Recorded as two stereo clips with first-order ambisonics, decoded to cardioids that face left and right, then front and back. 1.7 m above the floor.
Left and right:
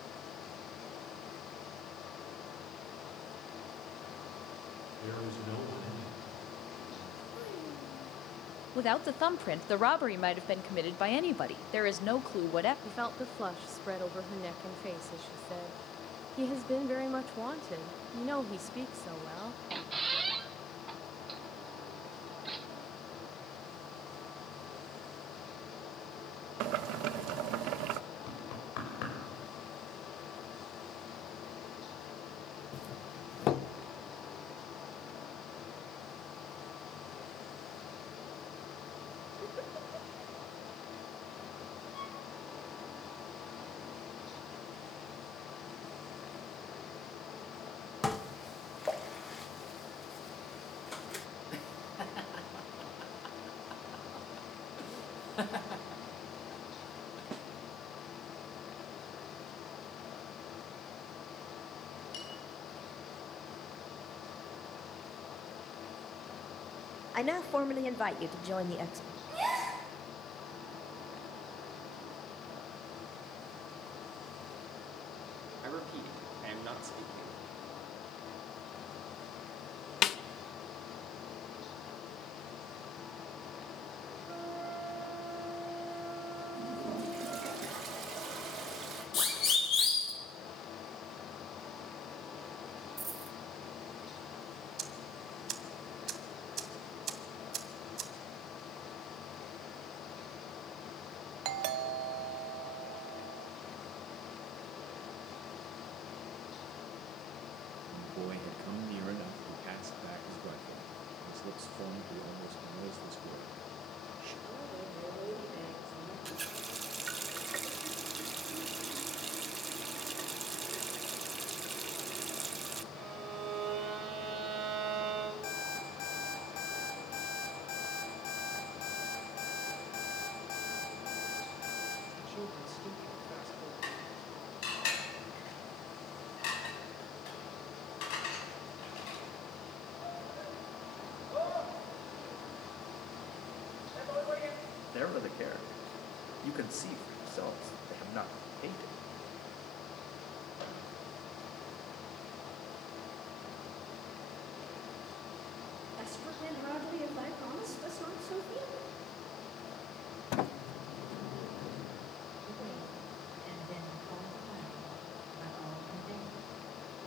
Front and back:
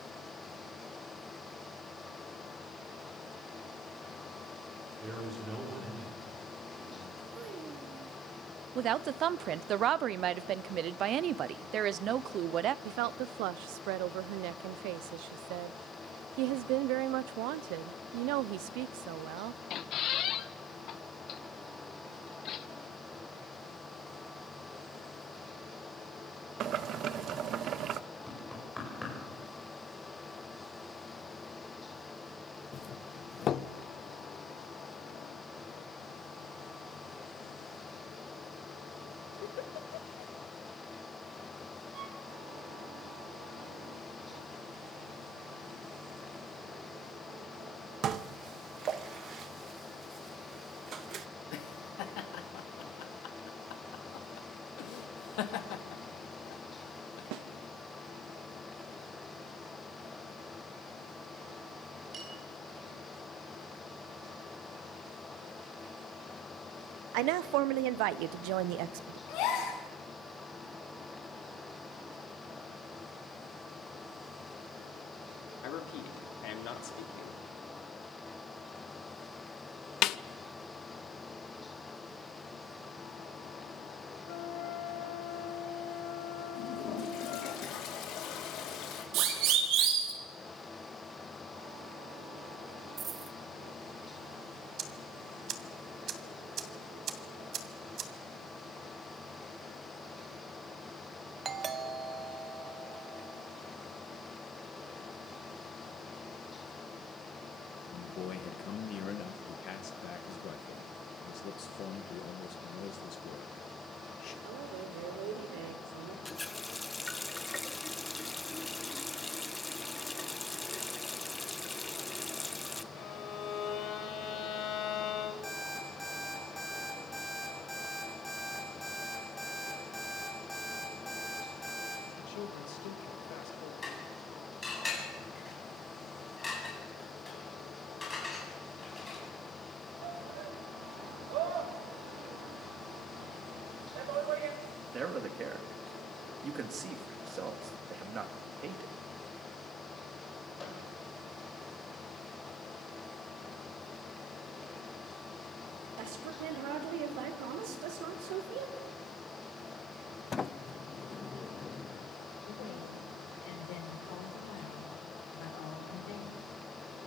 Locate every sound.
5.0 s a man speaking: 105° left, 6 m
7.3 s a child speaking: 110° left, 1.9 m
8.8 s a woman speaking: 125° left, 0.7 m
12.8 s a woman speaking: straight behind, 0.6 m
19.7 s a squeak: 20° right, 0.9 m
26.6 s boiling: 125° right, 0.6 m
28.3 s knocking: 80° left, 7.5 m
32.7 s a doorbell: 50° left, 0.9 m
39.4 s a giggle: 10° left, 0.9 m
41.9 s a violin: 130° left, 4.5 m
48.0 s dishes clattering: 165° left, 1.0 m
51.5 s laughter: 20° left, 2 m
57.3 s a snare drum: 160° right, 1.4 m
62.1 s a bell: 115° left, 8 m
67.1 s a woman speaking: 170° left, 1.0 m
69.3 s a gasp: 5° right, 7 m
75.6 s a man speaking: 35° right, 3.5 m
80.0 s a snare drum: 40° left, 0.6 m
84.3 s a flute: 5° right, 4.5 m
86.5 s a toilet flushing: 35° right, 4.5 m
89.1 s a siren: 145° left, 6 m
93.0 s a dropped coin: 150° right, 1.1 m
94.8 s ticking: 135° right, 2.5 m
101.5 s a doorbell: 110° right, 1.3 m
107.9 s a man speaking: 50° right, 1.5 m
114.4 s a woman speaking: 170° right, 5 m
116.2 s a running tap: 60° right, 0.7 m
122.9 s a violin: 35° right, 4 m
125.4 s an alarm clock: 80° left, 8 m
132.1 s a man speaking: straight ahead, 3 m
133.8 s dishes clattering: 75° left, 8.5 m
140.0 s a shout: 155° left, 7.5 m
144.9 s a man speaking: 115° left, 2.5 m
150.6 s a microwave: 70° left, 7.5 m
156.0 s a woman speaking: 165° right, 5 m
160.3 s a sliding door: 70° left, 0.6 m
162.4 s a woman speaking: 5° left, 6 m